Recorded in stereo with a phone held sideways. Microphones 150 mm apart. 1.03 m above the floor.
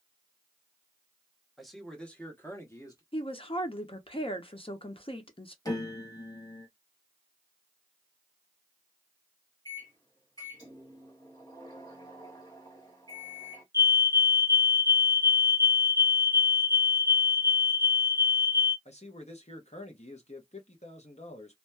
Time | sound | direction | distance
1.6 | a man speaking | centre (ahead or behind) | 1.0 m
3.1 | a woman speaking | 35° left (ahead or behind) | 0.6 m
5.7 | a piano | 25° left (ahead or behind) | 1.0 m
9.7 | a microwave | 30° left (ahead or behind) | 1.3 m
13.7 | a fire alarm | 25° left (ahead or behind) | 1.4 m
18.9 | a man speaking | 50° left (ahead or behind) | 0.6 m